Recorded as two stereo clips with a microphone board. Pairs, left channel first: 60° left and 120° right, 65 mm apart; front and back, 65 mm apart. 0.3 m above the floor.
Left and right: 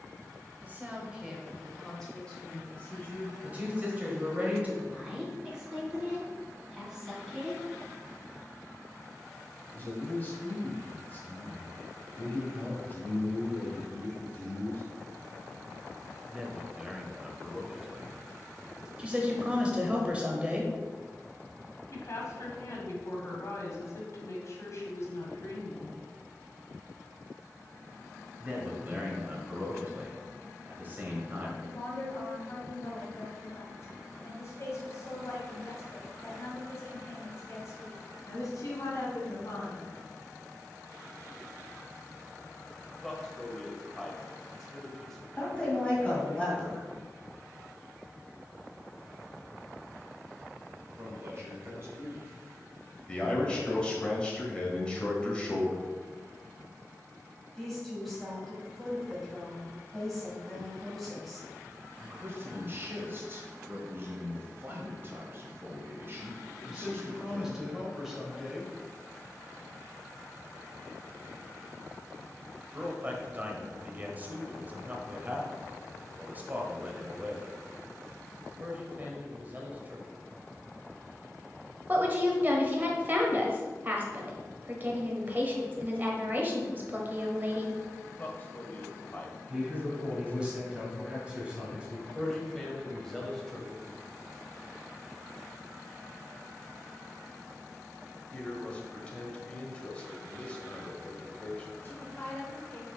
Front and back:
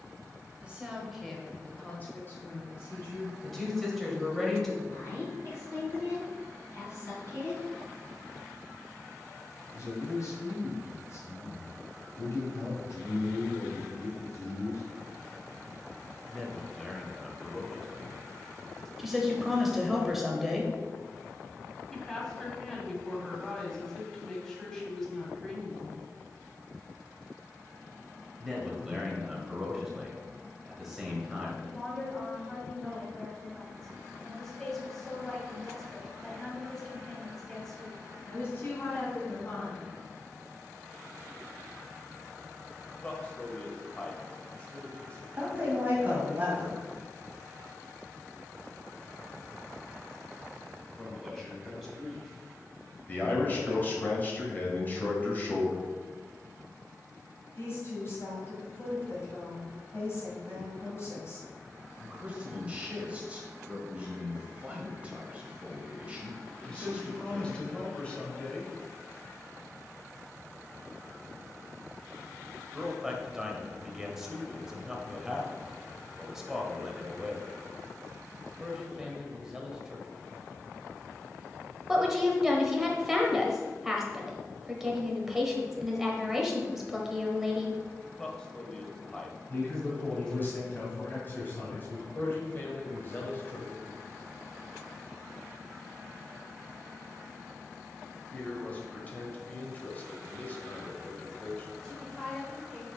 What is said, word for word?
Sound can't cause fiction. Suju, the two sisters were ready to. Why? Explained the man, half suffocated. It's a little smooth. Sound. Thinking helps. Maybe I can get to use. Ned looked very uncomfortable between them. She said she promised to help her someday. He passed her hand before her eyes as if to make sure she was not dreaming. Ned was glaring at them ferociously. At the same time, he wandered on, hardly knowing where he went, and his face was so white and desperate that none of his companions dared speak. I was too high up in the pond. Puck slowly lit the pipe instead of using something like a lever. From legend comes truth. The Irish girl scratched her head and shrugged her shoulder. These two stopped at the foot of the throne, pacing then closest. Crystalline schists, representing the finer types of foliation. She said she promised to help her someday. Earl thanked Diamond and began sweeping as if nothing had happened, while his father led him away. The Burdick family was zealous churchmen. What would you have done if you hadn't found us? Asked Billy, forgetting his impatience and his admiration for this plucky young lady. Puck slowly lit the pipe. After the ponies were sent out for exercise, the Burdick family were zealous churchmen. Peter must pretend to be interested in this kind of education. To be tied up in paper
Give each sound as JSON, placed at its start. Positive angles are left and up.
{"t": 0.6, "sound": "a woman speaking", "azimuth_deg": -130, "distance_m": 1.4}
{"t": 3.4, "sound": "a woman speaking", "azimuth_deg": -85, "distance_m": 1.6}
{"t": 4.8, "sound": "a woman speaking", "azimuth_deg": -35, "distance_m": 2.5}
{"t": 9.7, "sound": "a man speaking", "azimuth_deg": 10, "distance_m": 1.9}
{"t": 16.3, "sound": "a man speaking", "azimuth_deg": -70, "distance_m": 0.9}
{"t": 19.0, "sound": "a man speaking", "azimuth_deg": -100, "distance_m": 0.9}
{"t": 21.9, "sound": "a woman speaking", "azimuth_deg": 75, "distance_m": 1.9}
{"t": 28.4, "sound": "a man speaking", "azimuth_deg": -100, "distance_m": 1.6}
{"t": 31.6, "sound": "a woman speaking", "azimuth_deg": 80, "distance_m": 2.0}
{"t": 38.3, "sound": "a woman speaking", "azimuth_deg": 45, "distance_m": 2.5}
{"t": 42.9, "sound": "a man speaking", "azimuth_deg": -15, "distance_m": 1.2}
{"t": 45.4, "sound": "a woman speaking", "azimuth_deg": 125, "distance_m": 1.9}
{"t": 51.0, "sound": "a man speaking", "azimuth_deg": -85, "distance_m": 2.0}
{"t": 53.1, "sound": "a man speaking", "azimuth_deg": 0, "distance_m": 1.5}
{"t": 57.5, "sound": "a woman speaking", "azimuth_deg": -25, "distance_m": 2.0}
{"t": 62.0, "sound": "a man speaking", "azimuth_deg": -125, "distance_m": 1.2}
{"t": 66.6, "sound": "a man speaking", "azimuth_deg": -45, "distance_m": 1.5}
{"t": 72.7, "sound": "a man speaking", "azimuth_deg": -105, "distance_m": 1.0}
{"t": 78.6, "sound": "a man speaking", "azimuth_deg": -110, "distance_m": 1.0}
{"t": 81.9, "sound": "a woman speaking", "azimuth_deg": -100, "distance_m": 1.1}
{"t": 88.0, "sound": "a man speaking", "azimuth_deg": 65, "distance_m": 1.0}
{"t": 89.5, "sound": "a man speaking", "azimuth_deg": -50, "distance_m": 1.8}
{"t": 92.1, "sound": "a man speaking", "azimuth_deg": -20, "distance_m": 1.4}
{"t": 98.3, "sound": "a man speaking", "azimuth_deg": 15, "distance_m": 1.1}
{"t": 101.8, "sound": "a woman speaking", "azimuth_deg": 70, "distance_m": 1.0}